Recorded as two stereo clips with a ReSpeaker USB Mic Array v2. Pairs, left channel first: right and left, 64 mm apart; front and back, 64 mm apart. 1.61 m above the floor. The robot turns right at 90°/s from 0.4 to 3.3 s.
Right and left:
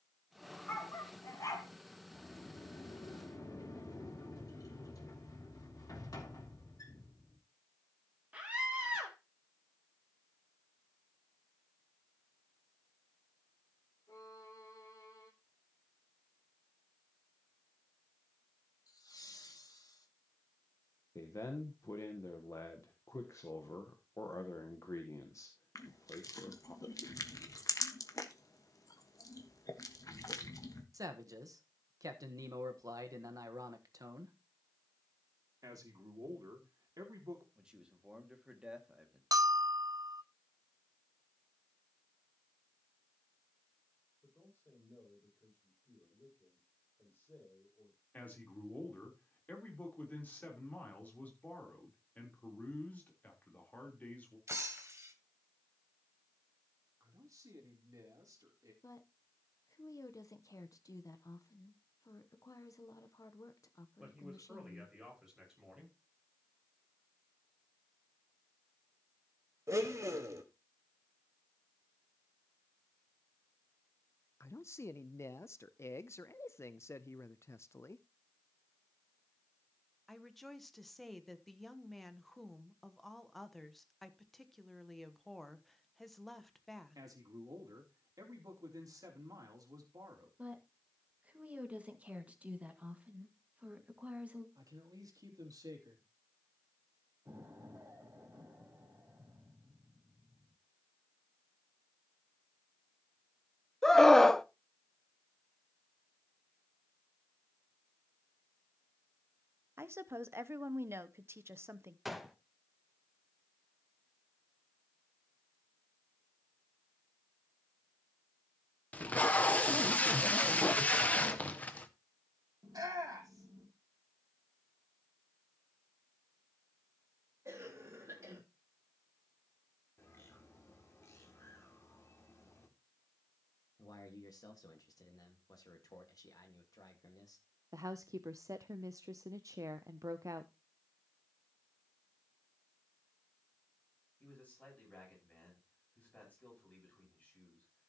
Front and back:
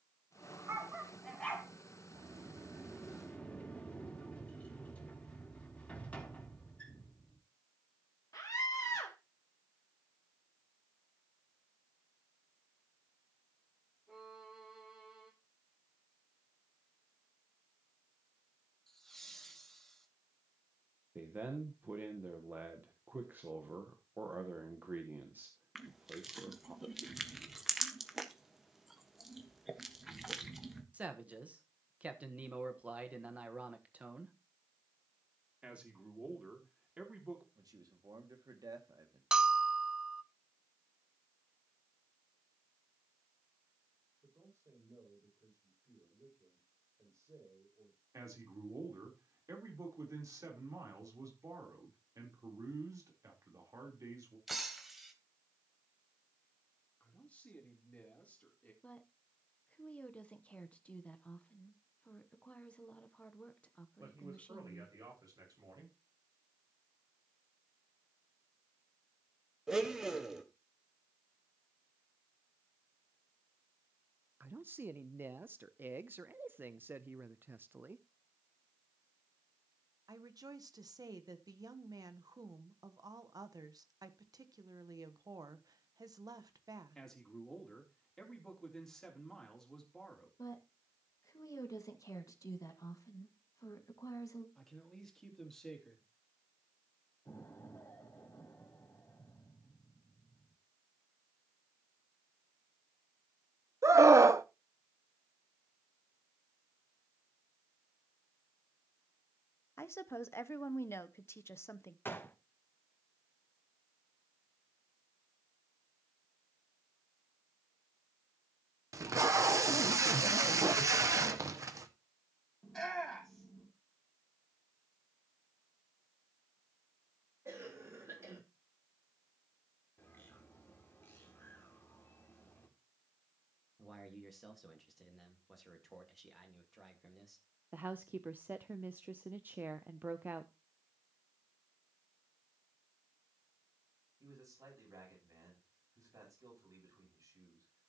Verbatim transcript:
They then put in their lead, quicksilver, or other ingredients and place their pot. Savages, Captain Nemo replied in an ironic tone. As he grew older, every book... When she was informed of her death, I've been... So don't say no because you feel a licking, and say or... As he grew older, every book within seven miles was borrowed and perused after the hard day's work. I don't see any nest or... But Cleo doesn't care to do that often, for it requires a lot of hard work to operate the machine. But he was early at the office next morning. I don't see any nest or eggs or anything, said he rather testily. I rejoice to say that the young man whom, of all others, I particularly abhor, has left fast. As he grew older, every book within seven miles was borrowed. But Cleo doesn't care to do that often, for it requires a... I can at least keep them sacred. I suppose everyone we know could teach us something. Why are you yourself so interested in them? Was her retort as she eyed me with dry grimness. The housekeeper set her mistress in a chair and broke out. He was a slightly ragged man who spat skillfully between his shoes,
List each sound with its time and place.
0.7 s a dog barking: 145° right, 3.5 m; by 1.7 s 55° right, 3.5 m
2.1 s a sliding door: 175° right, 3 m; by 7.4 s 70° right, 3 m
8.3 s a scream: 25° left, 1.4 m
14.1 s a violin: 100° right, 3 m
18.9 s laughter: 85° right, 2.5 m
21.1 s a man speaking: 125° right, 1.2 m
25.8 s crushing: 95° right, 1.4 m
30.9 s a man speaking: 110° left, 1.3 m
35.6 s a man speaking: 105° left, 3 m
37.5 s a man speaking: 170° left, 2 m
39.3 s a bell: 100° left, 0.8 m
44.2 s a man speaking: 150° right, 6.5 m
48.1 s a man speaking: 150° right, 3.5 m
54.5 s breaking glass: 90° left, 2.0 m
57.0 s a man speaking: 65° left, 3.5 m
58.8 s a woman speaking: 70° right, 0.9 m
64.0 s a man speaking: 170° left, 6 m
69.7 s a blender: 100° left, 1.5 m
74.4 s a man speaking: 130° right, 0.5 m
80.1 s a woman speaking: 175° right, 1.1 m
87.0 s a man speaking: 80° left, 3 m
90.4 s a woman speaking: 25° left, 2.0 m
94.5 s a man speaking: 80° left, 3 m
97.2 s an explosion: 40° left, 4 m
103.8 s a scream: 170° right, 0.7 m
109.8 s a woman speaking: 45° left, 0.8 m
112.0 s a gunshot: 5° left, 0.9 m
118.9 s tape being pulled: 155° right, 0.9 m
122.6 s a shout: 75° left, 3 m
127.5 s a cough: 135° left, 3 m
130.0 s a bird: 50° right, 2.5 m
133.8 s a man speaking: 90° right, 1.8 m
137.7 s a woman speaking: 120° left, 0.6 m
144.2 s a man speaking: 155° right, 9 m